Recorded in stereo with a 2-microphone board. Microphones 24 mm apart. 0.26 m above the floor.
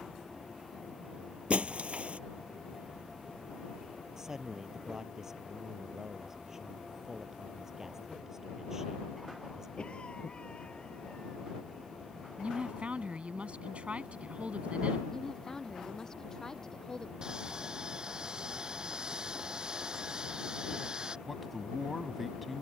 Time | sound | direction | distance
1.5 | breaking glass | 55° right (ahead or behind) | ?
4.2 | a man speaking | 20° right (ahead or behind) | ?
9.8 | a cough | 45° left (ahead or behind) | ?
12.4 | a woman speaking | 55° right (ahead or behind) | ?
15.1 | a woman speaking | 25° left (ahead or behind) | ?
17.2 | sawing | 35° right (ahead or behind) | ?
21.3 | a man speaking | centre (ahead or behind) | ?